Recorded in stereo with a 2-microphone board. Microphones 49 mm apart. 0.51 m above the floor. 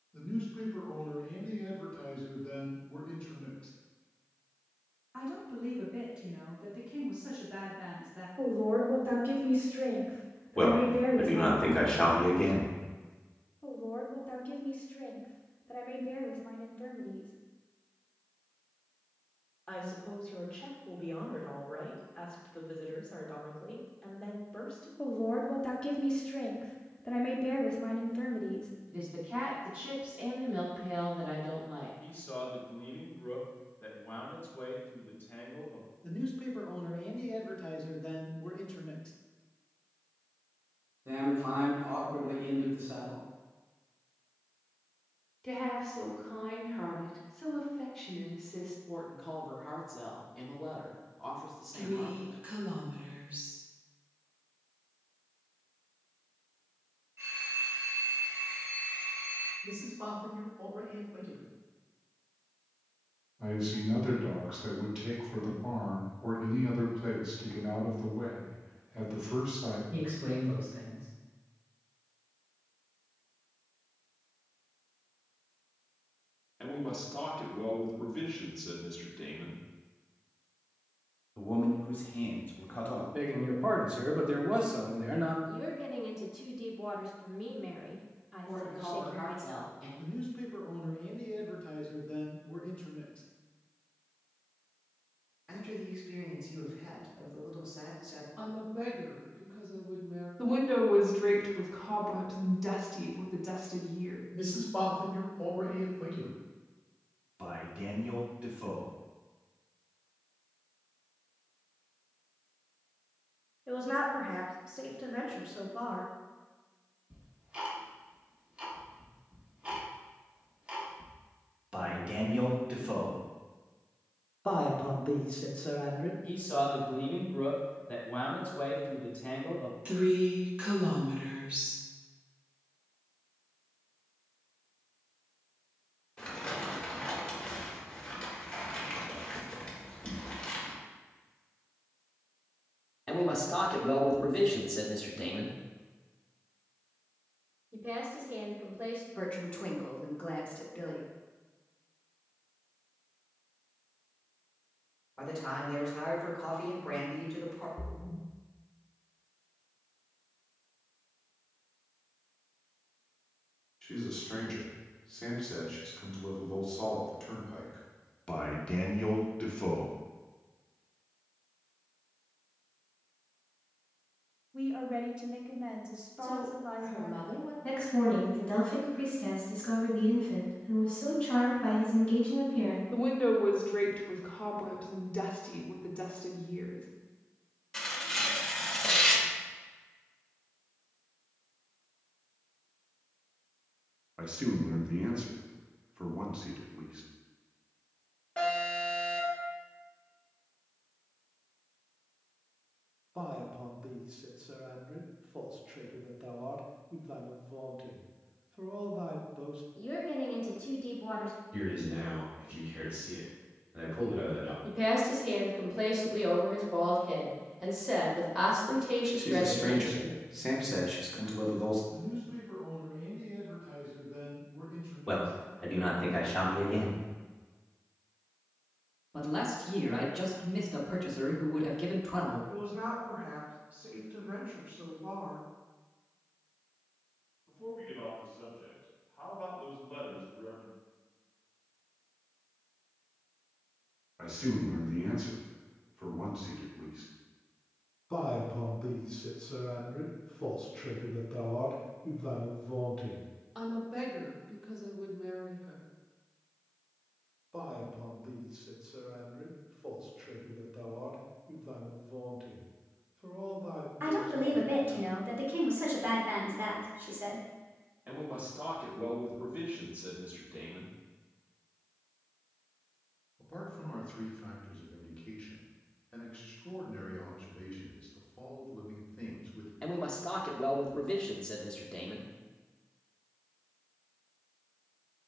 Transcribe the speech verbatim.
The newspaper owner and the advertiser then were intermixed. I don't believe a bit, you know, that the king was such a bad man as that. O Lord, wilt thou give me strength, that I Well, may bear I his do not think I shall be infirmities? again. O Lord, wilt thou give me strength, that I may bear with mine infirmities? "I suppose your check will be honored, all right?" asked the visitor sardonically, and then burst O Lord, wilt thou give me strength, that I may bear with mine infirmities? It is the cat, the chips, and the milk pail that I don't like. He saw the gleaming brook that wound its way through the tangle of. The newspaper owner and the advertiser then were intermixed. Sam climbed awkwardly into the saddle. To have so kind-hearted, so affectionate a sister. Horton Culver Hartzell, in a letter, offers the same Three argument. kilometers. This is often you're already acquainted with. I have seen other dogs that would take for the barn or any other place to get out of the way at the first sight. He explained those things. And we must stock it well with provisions, said Mister Damon. The woman whose hands were cut off. Begging your pardon, sir, but there was someone there not. You're getting into too deep waters for me, Mary, I Horton said, Culver shaking my head. Hartzell. The newspaper owner and the advertiser then were intermixed. After the experience you have had of the little sad sap. I'm a beggar because I would marry. The window was draped with cobwebs and dusty with a dusted year. Missus Boffin you're already acquainted with. By Daniel Defoe. It was not, perhaps, safe to venture so far. By Daniel Defoe. Fie upon thee, said Sir Andred. He saw the gleaming brook that wound its way through the tangle of. Three kilometers. And we must stock it well with provisions, said Mister Damon. He passed his hand from place. Bertram twinkled and glanced at Billy. By the time they retired for coffee and brandy to the park. She's a stranger. Sam said she's come to live with old Sol at the turnpike. By Daniel Defoe. We are ready to make amends as far so, as it lies her in our mother was. Next morning, the Delphic priestess discovered the infant and was so charmed by his engaging appearance. The window was draped with cobwebs and dusty with the dusted years. I soon learned the answer, for one seat at least. Fie upon thee, said Sir Andred, false traitor that thou art, with thy vaunting. For all thy boast. You're getting into too deep waters. Here it is now, if you care to see it. And I pulled it out of the dog. He passed his hand complacently over his bald head, and said with ostentatious she's resignation. She's a stranger. Sam said she's come to live with old. The newspaper owner and the advertiser then were intermixed. Well, I do not think I shall be again. But last year I just missed a purchaser who would have given twelve. It was not, perhaps, safe to venture so far. Before we get off the subject, how about those letters the Reverend... I soon learned the answer, for one seat at least. Fie upon thee, said Sir Andred, false traitor that thou art, with thy vaunting. I'm a beggar because I would marry her. Fie upon thee, said Sir Andred, false traitor that thou art, with thy vaunting. For all thy I don't believe a bit, you know, that the king was such a bad man as that, she said. And we must stock it well with provisions, said Mister Damon. Apart from our three factors of indication, an extraordinary observation is the fall of living things with. And we must stock it well with provisions, said Mister Damon.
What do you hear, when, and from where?
0.1 s a man speaking: 25° left (ahead or behind), 1.9 m
5.1 s a woman speaking: 20° right (ahead or behind), 1.0 m
8.4 s a woman speaking: 45° right (ahead or behind), 1.5 m
10.6 s a man speaking: 15° left (ahead or behind), 1.0 m
13.6 s a woman speaking: 35° left (ahead or behind), 0.8 m
19.7 s a woman speaking: 15° left (ahead or behind), 1.2 m
25.0 s a woman speaking: 20° left (ahead or behind), 0.7 m
28.9 s a woman speaking: 25° right (ahead or behind), 1.1 m
32.0 s a man speaking: 40° left (ahead or behind), 1.0 m
36.0 s a man speaking: 15° left (ahead or behind), 0.8 m
41.0 s a man speaking: 60° right (ahead or behind), 1.9 m
45.4 s a woman speaking: 5° left (ahead or behind), 1.2 m
48.9 s a woman speaking: centre (ahead or behind), 1.0 m
51.7 s a woman speaking: 30° right (ahead or behind), 1.6 m
57.2 s a phone ringing: 75° right (ahead or behind), 1.8 m
59.6 s a man speaking: 55° right (ahead or behind), 1.6 m
63.4 s a man speaking: 10° right (ahead or behind), 1.5 m
69.9 s a man speaking: 40° right (ahead or behind), 1.6 m
76.6 s a man speaking: 5° left (ahead or behind), 1.0 m
81.4 s a man speaking: 40° left (ahead or behind), 0.9 m
83.1 s a man speaking: 20° right (ahead or behind), 0.7 m
85.5 s a woman speaking: 5° right (ahead or behind), 0.7 m
88.5 s a woman speaking: 5° right (ahead or behind), 1.3 m
90.0 s a man speaking: 25° left (ahead or behind), 0.8 m
95.5 s a man speaking: 15° right (ahead or behind), 1.7 m
98.4 s a woman speaking: 35° right (ahead or behind), 1.7 m
100.4 s a woman speaking: 5° right (ahead or behind), 1.1 m
104.3 s a man speaking: 5° left (ahead or behind), 2 m
107.4 s a man speaking: 25° right (ahead or behind), 1.3 m
113.7 s a woman speaking: 15° right (ahead or behind), 1.2 m
117.1 s ticking: 25° right (ahead or behind), 0.8 m
121.7 s a man speaking: 25° right (ahead or behind), 1.1 m
124.5 s a man speaking: 25° left (ahead or behind), 0.7 m
126.2 s a man speaking: 25° left (ahead or behind), 1.2 m
129.8 s a woman speaking: 25° right (ahead or behind), 1.6 m
136.2 s crumpling: 20° left (ahead or behind), 1.3 m
143.1 s a man speaking: 5° left (ahead or behind), 1.1 m
147.7 s a woman speaking: 45° right (ahead or behind), 1.2 m
149.1 s a woman speaking: 25° left (ahead or behind), 0.9 m
155.2 s a man speaking: 5° left (ahead or behind), 2.0 m
157.8 s a splash: 70° left (ahead or behind), 0.6 m
163.8 s a man speaking: 10° left (ahead or behind), 1.1 m
168.3 s a man speaking: 25° left (ahead or behind), 0.7 m
174.5 s a woman speaking: 20° right (ahead or behind), 0.7 m
176.2 s a woman speaking: 40° left (ahead or behind), 1.1 m
177.6 s a woman speaking: 25° left (ahead or behind), 1.7 m
182.9 s a woman speaking: 25° left (ahead or behind), 0.8 m
187.7 s tearing paper: 10° left (ahead or behind), 0.6 m
194.2 s a man speaking: 20° right (ahead or behind), 0.7 m
198.4 s an alarm: 25° left (ahead or behind), 1.9 m
203.2 s a man speaking: 20° right (ahead or behind), 0.7 m
209.8 s a woman speaking: 35° left (ahead or behind), 1.1 m
211.5 s a man speaking: 30° right (ahead or behind), 1.3 m
214.6 s a woman speaking: 5° right (ahead or behind), 1.1 m
219.2 s a man speaking: 5° right (ahead or behind), 0.7 m
221.9 s a man speaking: 40° right (ahead or behind), 1.6 m
225.1 s a man speaking: 10° left (ahead or behind), 1.3 m
229.1 s a man speaking: 5° left (ahead or behind), 1.0 m
232.5 s a woman speaking: 35° right (ahead or behind), 1.4 m
237.5 s a man speaking: 20° left (ahead or behind), 1.9 m
244.2 s a man speaking: 15° right (ahead or behind), 1.8 m
248.1 s a man speaking: 20° left (ahead or behind), 1.5 m
253.6 s a woman speaking: 5° right (ahead or behind), 1.0 m
257.5 s a man speaking: 10° right (ahead or behind), 0.9 m
264.0 s a woman speaking: 45° right (ahead or behind), 1.1 m
268.1 s a man speaking: 35° right (ahead or behind), 1.8 m
273.4 s a man speaking: 25° left (ahead or behind), 1.1 m
279.8 s a man speaking: 15° left (ahead or behind), 0.8 m